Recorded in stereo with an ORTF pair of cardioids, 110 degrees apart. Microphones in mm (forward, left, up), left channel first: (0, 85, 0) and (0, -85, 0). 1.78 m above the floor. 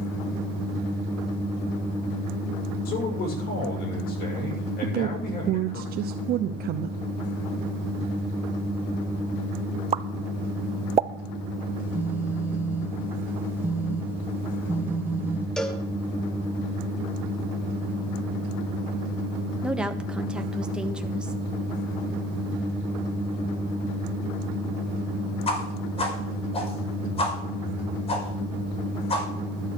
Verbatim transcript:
So it was called in its day, and now we have words just wouldn't come up. No doubt the contact was dangerous.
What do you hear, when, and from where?
2.9 s a man speaking: 65° left, 7.5 m
4.8 s a woman speaking: 70° right, 0.8 m
9.9 s a pop: 35° right, 0.7 m
11.8 s a phone buzzing: 15° right, 1.7 m
15.6 s a cowbell: 5° left, 1.8 m
19.6 s a woman speaking: 5° right, 1.3 m
25.5 s a whoosh: 35° left, 5 m